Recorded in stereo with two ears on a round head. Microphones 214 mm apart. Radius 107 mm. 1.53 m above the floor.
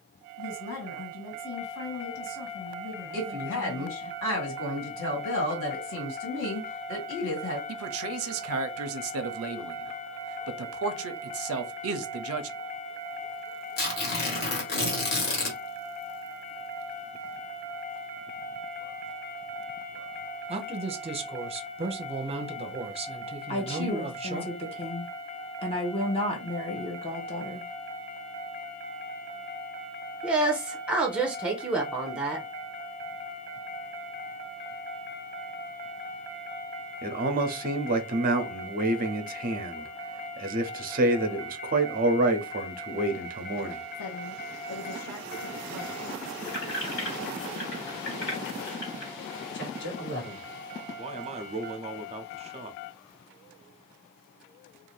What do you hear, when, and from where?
0.4 s a woman speaking: 60° left (ahead or behind), 1.9 m
3.1 s a woman speaking: 65° left (ahead or behind), 1.9 m
7.7 s a man speaking: 65° right (ahead or behind), 0.5 m
13.8 s tearing paper: 45° left (ahead or behind), 1.3 m
20.5 s a man speaking: 25° right (ahead or behind), 0.6 m
23.5 s a woman speaking: 25° left (ahead or behind), 0.8 m
30.2 s a woman speaking: 5° right (ahead or behind), 0.6 m
37.0 s a man speaking: 40° right (ahead or behind), 0.5 m
43.9 s a woman speaking: 75° left (ahead or behind), 0.8 m
46.5 s keys jangling: 55° left (ahead or behind), 1.7 m
49.5 s a man speaking: 55° left (ahead or behind), 1.6 m
51.0 s a man speaking: 30° right (ahead or behind), 0.5 m